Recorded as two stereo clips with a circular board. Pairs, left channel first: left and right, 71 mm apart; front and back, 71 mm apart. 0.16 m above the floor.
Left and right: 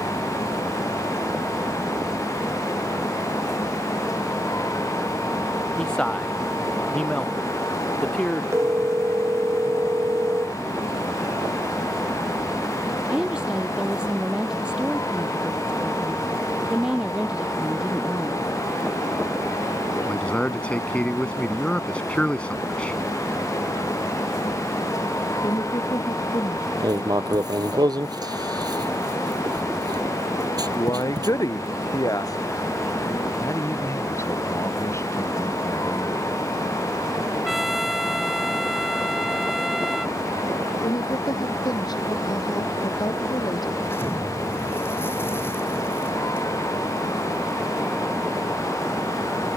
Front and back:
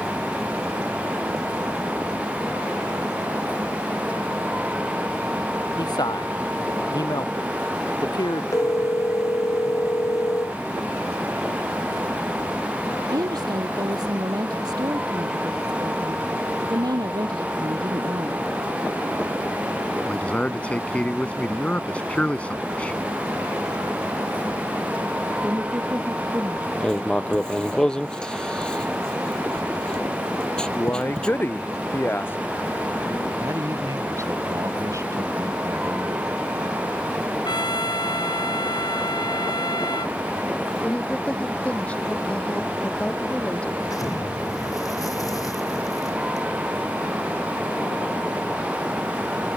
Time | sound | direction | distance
5.8 | a man speaking | 10° left | ?
8.5 | a phone ringing | 45° right | ?
13.1 | a woman speaking | 165° right | ?
20.1 | a man speaking | 40° left | ?
25.4 | a woman speaking | 115° left | ?
26.8 | writing | 80° right | ?
30.8 | a man speaking | 60° left | ?
33.4 | a man speaking | 135° left | ?
37.5 | a trumpet | 5° right | ?
40.8 | a woman speaking | 70° left | ?
43.8 | an explosion | 30° left | ?